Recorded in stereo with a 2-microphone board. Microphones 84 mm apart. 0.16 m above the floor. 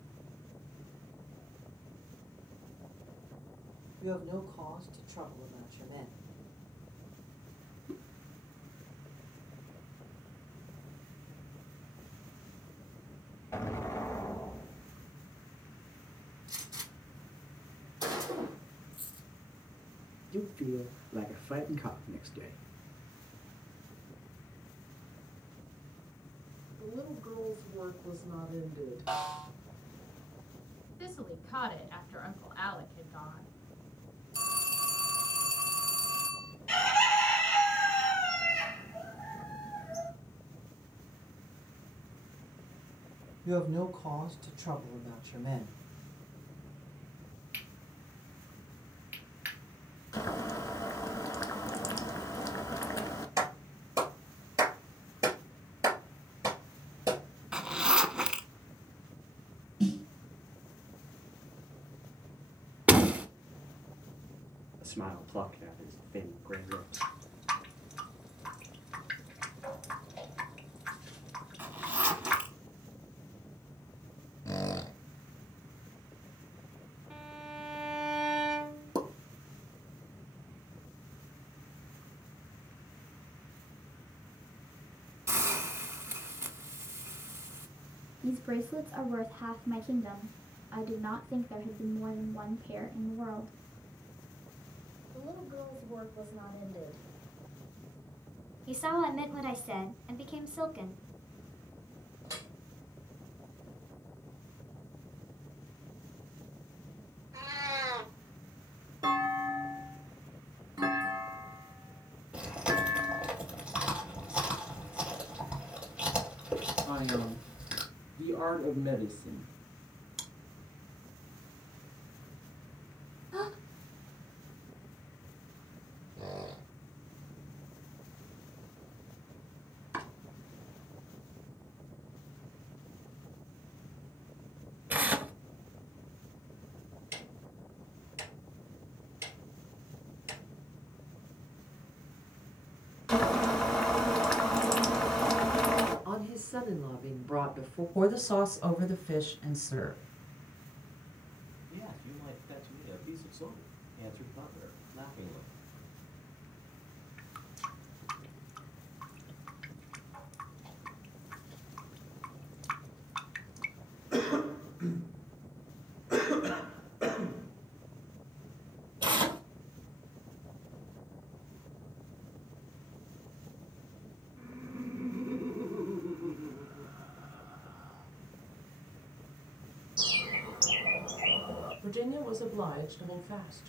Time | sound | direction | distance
4.0 | a man speaking | 65° right (ahead or behind) | 2.5 m
7.9 | a whoosh | 25° right (ahead or behind) | 0.9 m
13.5 | an explosion | 30° left (ahead or behind) | 0.9 m
16.5 | a gunshot | 55° right (ahead or behind) | 3 m
18.9 | a dropped coin | 75° right (ahead or behind) | 0.9 m
20.3 | a man speaking | 15° right (ahead or behind) | 1.2 m
26.8 | a woman speaking | 45° right (ahead or behind) | 2 m
29.1 | a snare drum | 15° right (ahead or behind) | 1.8 m
31.0 | a woman speaking | 20° left (ahead or behind) | 1.4 m
34.3 | a phone ringing | 50° right (ahead or behind) | 2.0 m
36.7 | a bird | 15° left (ahead or behind) | 1.7 m
43.5 | a man speaking | 65° right (ahead or behind) | 3 m
47.5 | cutlery clinking | 25° right (ahead or behind) | 1.7 m
50.1 | boiling | 35° left (ahead or behind) | 0.9 m
53.4 | a clap | 40° right (ahead or behind) | 3 m
57.5 | a zipper | 10° right (ahead or behind) | 0.5 m
59.8 | a snare drum | 5° right (ahead or behind) | 1.0 m
62.9 | a door slam | 15° right (ahead or behind) | 0.7 m
64.8 | a man speaking | 35° right (ahead or behind) | 2 m
66.5 | a running tap | 10° right (ahead or behind) | 1.5 m
71.6 | a zipper | 25° right (ahead or behind) | 1.1 m
74.5 | a squeak | 40° left (ahead or behind) | 0.8 m
77.1 | a violin | 5° right (ahead or behind) | 1.3 m
79.0 | a pop | 55° right (ahead or behind) | 1.3 m
85.3 | a hiss | 35° right (ahead or behind) | 0.8 m
88.2 | a woman speaking | 25° right (ahead or behind) | 1.5 m
95.1 | a woman speaking | 60° right (ahead or behind) | 3 m
98.7 | a woman speaking | 15° right (ahead or behind) | 1.2 m
102.2 | dripping | 40° right (ahead or behind) | 3 m
107.3 | a cat meowing | 45° right (ahead or behind) | 0.9 m
109.0 | a clunk | 50° right (ahead or behind) | 1.3 m
112.3 | chewing | 15° right (ahead or behind) | 2.5 m
116.8 | a man speaking | 55° right (ahead or behind) | 2.5 m
120.2 | chewing | 5° right (ahead or behind) | 1.2 m
123.3 | a gasp | 15° right (ahead or behind) | 0.8 m
126.2 | a squeak | 65° right (ahead or behind) | 2.5 m
129.9 | chopping | 25° right (ahead or behind) | 1.4 m
134.9 | tearing paper | 20° right (ahead or behind) | 0.5 m
137.1 | ticking | 30° right (ahead or behind) | 2.5 m
143.1 | boiling | 5° left (ahead or behind) | 1.4 m
146.1 | a woman speaking | 20° right (ahead or behind) | 1.8 m
147.9 | a woman speaking | 25° left (ahead or behind) | 1.1 m
151.7 | a man speaking | 50° right (ahead or behind) | 3 m
157.2 | a running tap | 5° right (ahead or behind) | 0.7 m
164.1 | a cough | 5° right (ahead or behind) | 1.7 m
169.0 | tearing paper | 75° right (ahead or behind) | 1.3 m
174.4 | laughter | 35° right (ahead or behind) | 1.5 m
180.0 | a bird | 70° right (ahead or behind) | 2 m
181.8 | a woman speaking | 45° right (ahead or behind) | 2 m